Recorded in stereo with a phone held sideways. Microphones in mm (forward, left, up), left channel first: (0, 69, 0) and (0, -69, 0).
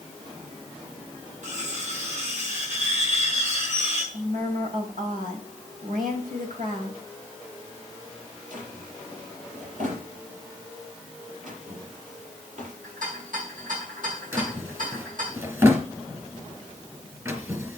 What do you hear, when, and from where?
1.4 s cutlery clinking: 55° right (ahead or behind), 5 m
4.1 s a woman speaking: 75° right (ahead or behind), 4.5 m
8.5 s a drawer: 70° right (ahead or behind), 5.5 m
12.8 s a rattle: 75° right (ahead or behind), 7 m
14.3 s a drawer: 20° right (ahead or behind), 2 m